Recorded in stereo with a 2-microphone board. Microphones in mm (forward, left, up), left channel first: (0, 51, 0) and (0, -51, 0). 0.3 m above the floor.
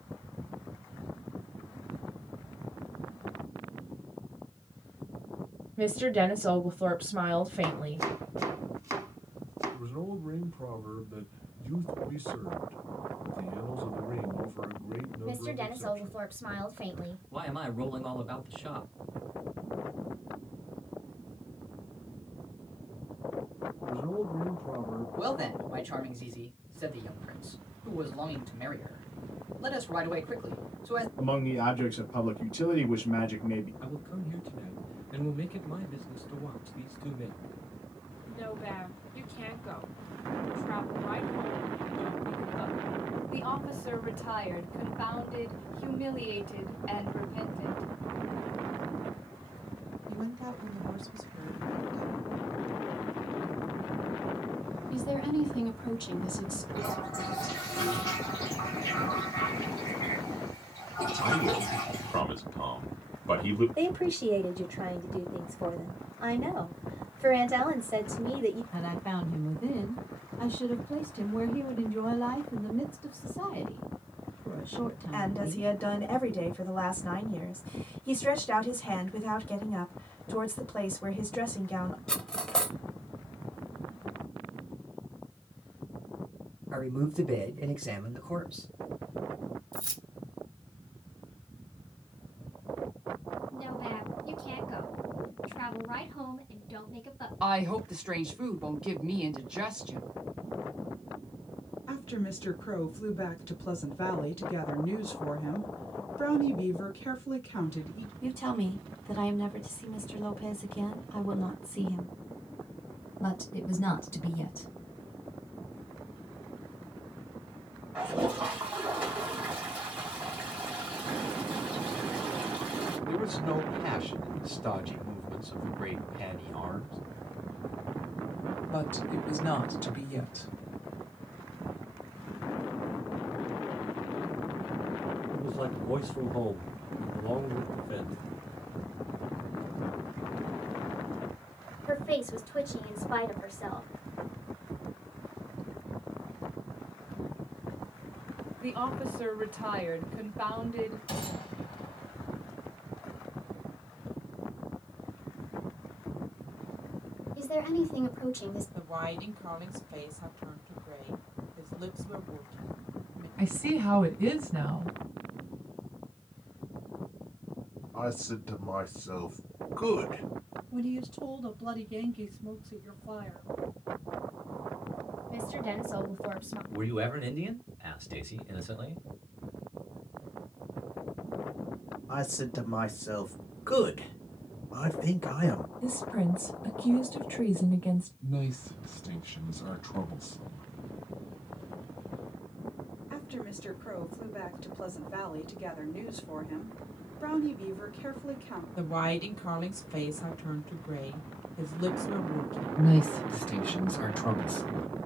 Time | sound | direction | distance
5.8 | a woman speaking | 15° right (ahead or behind) | 1.2 m
7.6 | chopping | 30° right (ahead or behind) | 0.7 m
9.7 | a man speaking | 20° right (ahead or behind) | 1.0 m
15.2 | a woman speaking | 20° right (ahead or behind) | 1.0 m
17.3 | a man speaking | centre (ahead or behind) | 1.8 m
23.8 | a man speaking | 10° left (ahead or behind) | 1.0 m
25.1 | a man speaking | 25° right (ahead or behind) | 1.6 m
31.2 | a man speaking | 35° left (ahead or behind) | 1.6 m
33.8 | a man speaking | 15° left (ahead or behind) | 1.3 m
38.3 | a woman speaking | 20° left (ahead or behind) | 1.0 m
43.3 | a woman speaking | 15° left (ahead or behind) | 1.6 m
50.1 | a woman speaking | 40° right (ahead or behind) | 1.1 m
54.9 | a woman speaking | 45° left (ahead or behind) | 1.5 m
56.8 | a toilet flushing | 30° left (ahead or behind) | 1.7 m
61.2 | a man speaking | 20° left (ahead or behind) | 1.2 m
63.8 | a woman speaking | 20° right (ahead or behind) | 1.3 m
68.7 | a woman speaking | 20° left (ahead or behind) | 1.2 m
75.1 | a woman speaking | 15° left (ahead or behind) | 1.1 m
82.1 | cutlery clinking | 5° left (ahead or behind) | 0.7 m
86.7 | a man speaking | 10° right (ahead or behind) | 1.6 m
89.7 | keys jangling | 40° right (ahead or behind) | 0.7 m
93.5 | a woman speaking | 35° left (ahead or behind) | 1.8 m
97.4 | a woman speaking | 10° right (ahead or behind) | 1.1 m
101.9 | a woman speaking | 25° left (ahead or behind) | 1.7 m
108.2 | a woman speaking | 20° left (ahead or behind) | 1.3 m
113.2 | a woman speaking | 20° left (ahead or behind) | 1.9 m
118.0 | a toilet flushing | 15° right (ahead or behind) | 1.3 m
123.1 | a man speaking | centre (ahead or behind) | 1.7 m
128.7 | a woman speaking | 20° left (ahead or behind) | 1.2 m
135.3 | a man speaking | 35° left (ahead or behind) | 1.1 m
141.9 | a woman speaking | 20° left (ahead or behind) | 1.6 m
148.6 | a woman speaking | 15° right (ahead or behind) | 1.0 m
151.1 | a gunshot | 50° left (ahead or behind) | 1.3 m
157.4 | a woman speaking | 25° left (ahead or behind) | 1.3 m
158.8 | a woman speaking | 35° right (ahead or behind) | 1.0 m
163.4 | a woman speaking | 20° right (ahead or behind) | 1.5 m
167.9 | a man speaking | 20° left (ahead or behind) | 1.1 m
170.7 | a woman speaking | 5° left (ahead or behind) | 1.5 m
175.3 | a woman speaking | 20° right (ahead or behind) | 1.4 m
176.7 | a man speaking | 25° right (ahead or behind) | 1.2 m
182.1 | a man speaking | 25° left (ahead or behind) | 0.9 m
185.8 | a woman speaking | 20° left (ahead or behind) | 1.0 m
188.2 | a man speaking | 25° left (ahead or behind) | 1.2 m
193.1 | a woman speaking | 15° left (ahead or behind) | 1.7 m
198.8 | a woman speaking | 30° left (ahead or behind) | 1.1 m
202.8 | a man speaking | 10° left (ahead or behind) | 1.2 m